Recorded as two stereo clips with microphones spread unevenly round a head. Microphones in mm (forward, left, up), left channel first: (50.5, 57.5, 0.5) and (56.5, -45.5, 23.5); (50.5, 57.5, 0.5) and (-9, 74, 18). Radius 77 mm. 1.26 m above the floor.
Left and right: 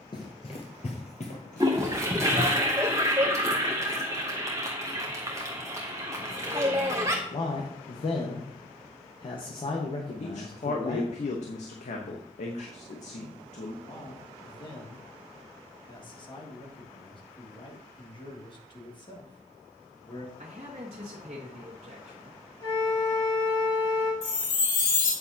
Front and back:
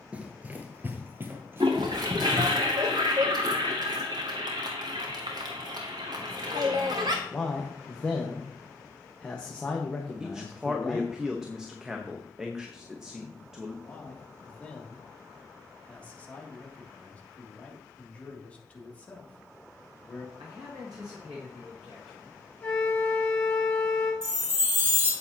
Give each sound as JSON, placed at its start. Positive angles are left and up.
{"t": 0.1, "sound": "running footsteps", "azimuth_deg": 145, "distance_m": 1.4}
{"t": 1.6, "sound": "a toilet flushing", "azimuth_deg": -155, "distance_m": 0.8}
{"t": 7.3, "sound": "a man speaking", "azimuth_deg": 60, "distance_m": 1.4}
{"t": 10.2, "sound": "a man speaking", "azimuth_deg": 85, "distance_m": 1.1}
{"t": 13.8, "sound": "a man speaking", "azimuth_deg": 50, "distance_m": 2.5}
{"t": 20.4, "sound": "a man speaking", "azimuth_deg": -140, "distance_m": 1.3}
{"t": 22.6, "sound": "a flute", "azimuth_deg": 45, "distance_m": 5.5}
{"t": 24.2, "sound": "a chime", "azimuth_deg": 120, "distance_m": 3.0}